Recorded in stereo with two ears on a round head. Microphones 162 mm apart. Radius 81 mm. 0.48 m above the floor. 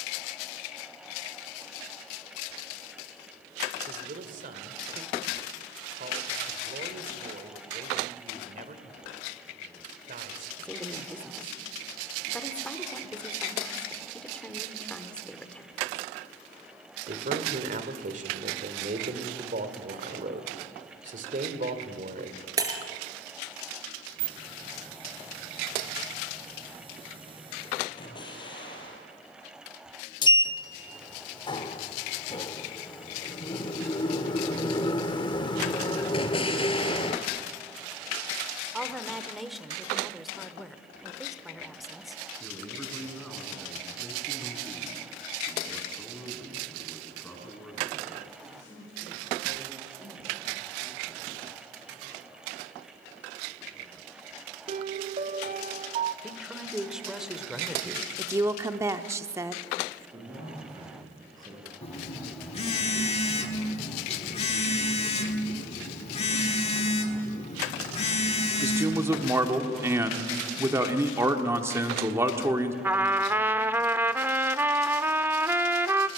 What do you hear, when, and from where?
3.9 s a man speaking: 45° right (ahead or behind), 2 m
10.6 s a woman speaking: 5° left (ahead or behind), 1.6 m
17.1 s a man speaking: 45° right (ahead or behind), 2.0 m
22.6 s breaking glass: 20° right (ahead or behind), 2.5 m
24.2 s a hiss: 30° right (ahead or behind), 1.7 m
28.0 s an explosion: 30° left (ahead or behind), 4 m
30.2 s a sliding door: 25° left (ahead or behind), 0.8 m
36.1 s an explosion: 30° left (ahead or behind), 1.3 m
38.7 s a woman speaking: centre (ahead or behind), 1.2 m
42.4 s a man speaking: 5° left (ahead or behind), 5 m
48.4 s a man speaking: 20° left (ahead or behind), 7.5 m
54.7 s a piano: 40° right (ahead or behind), 0.6 m
56.2 s a man speaking: 5° right (ahead or behind), 1.7 m
58.2 s a woman speaking: 15° right (ahead or behind), 0.9 m
60.1 s a man speaking: 25° right (ahead or behind), 8.5 m
61.8 s a phone buzzing: 35° left (ahead or behind), 1.6 m
68.6 s a man speaking: 15° right (ahead or behind), 1.4 m
72.8 s a trumpet: 10° right (ahead or behind), 0.5 m